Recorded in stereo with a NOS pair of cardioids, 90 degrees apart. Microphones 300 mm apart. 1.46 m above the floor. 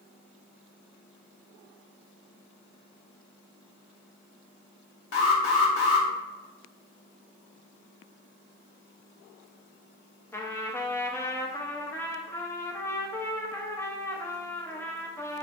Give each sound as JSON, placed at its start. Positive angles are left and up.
{"t": 5.1, "sound": "an alarm", "azimuth_deg": 50, "distance_m": 0.9}
{"t": 10.3, "sound": "a trumpet", "azimuth_deg": 10, "distance_m": 0.5}